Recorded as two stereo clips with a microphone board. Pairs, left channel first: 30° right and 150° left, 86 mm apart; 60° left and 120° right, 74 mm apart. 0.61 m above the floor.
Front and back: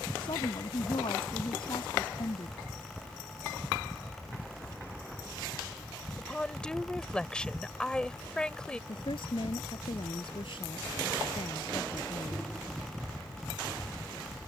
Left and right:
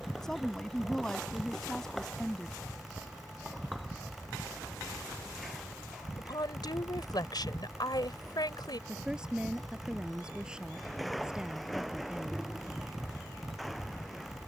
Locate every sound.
0.2 s a woman speaking: 25° right
6.2 s a woman speaking: 50° left
8.9 s a woman speaking: 40° right